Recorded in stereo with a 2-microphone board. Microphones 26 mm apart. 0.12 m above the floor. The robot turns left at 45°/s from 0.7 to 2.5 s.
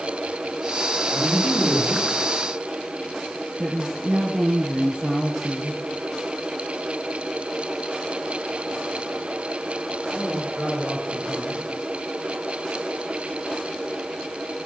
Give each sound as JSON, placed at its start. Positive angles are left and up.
{"t": 1.1, "sound": "a woman speaking", "azimuth_deg": -115, "distance_m": 8.0}
{"t": 3.6, "sound": "a woman speaking", "side_deg": -20, "distance_m": 2.0}
{"t": 10.1, "sound": "a man speaking", "side_deg": 15, "distance_m": 4.5}